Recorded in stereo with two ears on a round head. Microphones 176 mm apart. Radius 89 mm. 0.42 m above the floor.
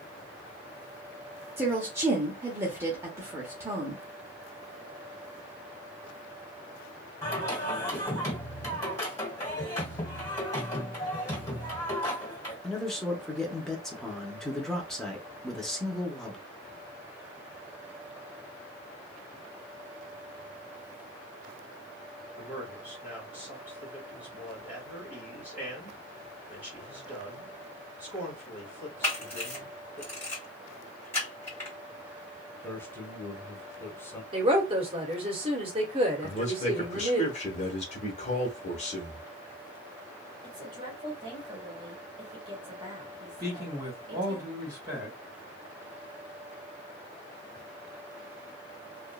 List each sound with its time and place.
1.6 s a woman speaking: 15° right (ahead or behind), 0.9 m
7.2 s singing: 15° left (ahead or behind), 2 m
12.6 s a man speaking: centre (ahead or behind), 0.8 m
22.4 s a man speaking: 10° right (ahead or behind), 1.9 m
29.0 s a camera shutter: 15° left (ahead or behind), 1.9 m
32.6 s a man speaking: 10° left (ahead or behind), 0.8 m
34.3 s a woman speaking: 30° right (ahead or behind), 1.0 m
36.2 s a man speaking: 35° left (ahead or behind), 1.1 m
40.4 s a woman speaking: 25° right (ahead or behind), 1.6 m
43.4 s a man speaking: 20° right (ahead or behind), 1.7 m